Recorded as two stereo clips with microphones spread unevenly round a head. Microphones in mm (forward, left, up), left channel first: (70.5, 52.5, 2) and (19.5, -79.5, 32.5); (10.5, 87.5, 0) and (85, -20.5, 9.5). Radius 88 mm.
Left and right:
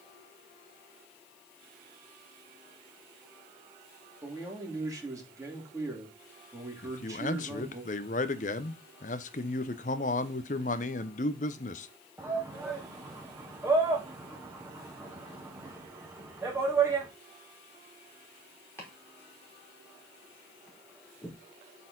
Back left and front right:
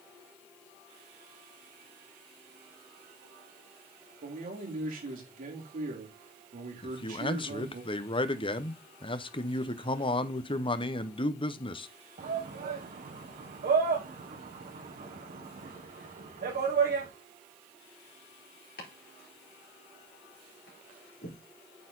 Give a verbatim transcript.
But we only knew she was getting clear when we heard. If you answer it, they write again, asking you to come on with your money and do business.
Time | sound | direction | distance
4.2 | a man speaking | 45° right | 3.5 m
6.8 | a man speaking | 95° left | 0.7 m
12.2 | a shout | 40° right | 1.7 m
18.8 | chopping | 150° left | 3 m